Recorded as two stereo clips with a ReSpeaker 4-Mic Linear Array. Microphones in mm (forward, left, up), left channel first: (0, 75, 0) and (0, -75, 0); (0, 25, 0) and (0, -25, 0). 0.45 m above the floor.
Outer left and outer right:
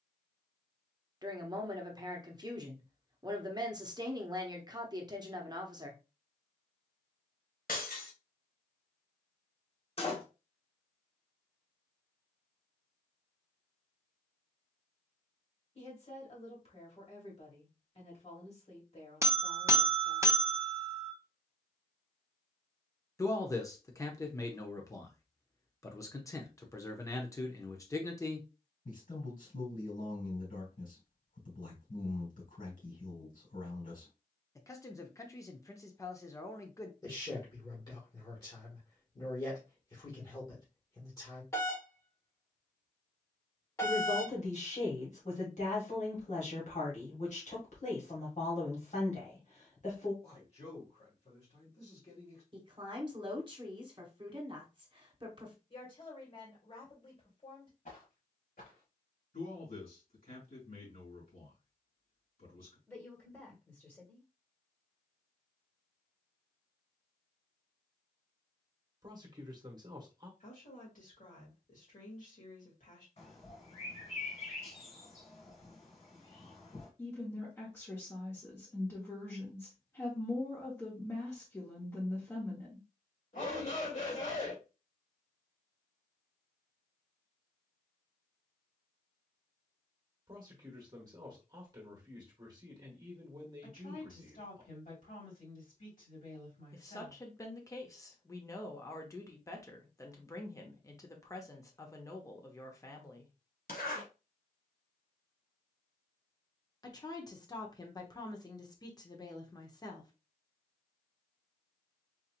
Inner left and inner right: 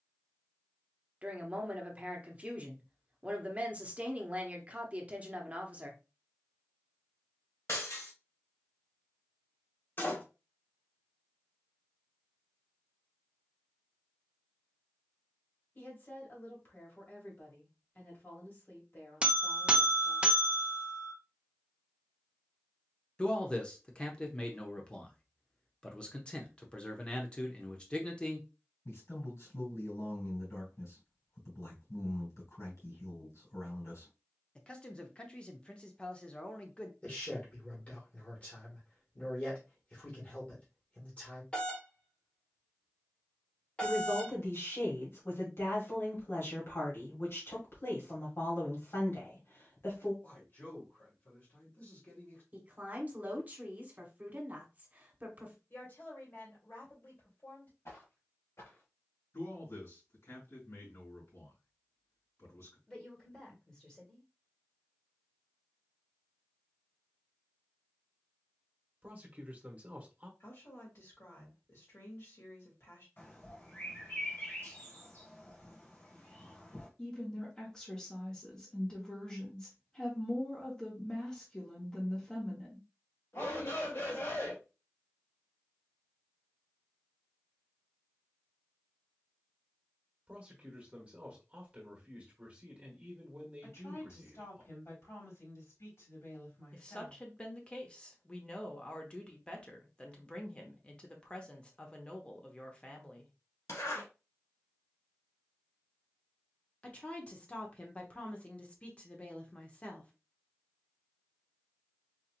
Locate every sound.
1.2 s a woman speaking: 30° right (ahead or behind), 0.9 m
7.7 s breaking glass: 70° left (ahead or behind), 1.4 m
10.0 s a door slam: 40° left (ahead or behind), 1.2 m
15.8 s a woman speaking: 45° left (ahead or behind), 1.6 m
19.2 s a buzzer: 20° right (ahead or behind), 0.6 m
23.2 s a man speaking: 20° left (ahead or behind), 0.8 m
28.9 s a man speaking: 65° left (ahead or behind), 3 m
34.5 s a man speaking: 20° left (ahead or behind), 0.7 m
37.0 s a man speaking: 30° left (ahead or behind), 1.6 m
41.5 s a doorbell: 20° left (ahead or behind), 1.6 m
43.8 s a woman speaking: 55° left (ahead or behind), 2 m
50.2 s a man speaking: 45° left (ahead or behind), 1.8 m
52.5 s a woman speaking: 35° right (ahead or behind), 1.5 m
55.7 s a woman speaking: 45° left (ahead or behind), 2.5 m
57.9 s footsteps: 60° left (ahead or behind), 3 m; by 59.2 s 75° left (ahead or behind), 2.5 m
59.3 s a man speaking: 70° left (ahead or behind), 3 m
62.9 s a woman speaking: 15° left (ahead or behind), 1.6 m
69.0 s a man speaking: 30° right (ahead or behind), 1.1 m
70.4 s a woman speaking: 60° left (ahead or behind), 2.5 m
73.2 s a bird: 45° left (ahead or behind), 2.5 m
77.0 s a woman speaking: 15° left (ahead or behind), 1.1 m
83.3 s a shout: 60° left (ahead or behind), 2.5 m
90.3 s a man speaking: 25° right (ahead or behind), 1.2 m
93.6 s a woman speaking: 65° left (ahead or behind), 3 m
96.7 s a woman speaking: 20° left (ahead or behind), 0.9 m
103.7 s a zipper: 85° left, 1.5 m
106.8 s a woman speaking: 25° left (ahead or behind), 0.9 m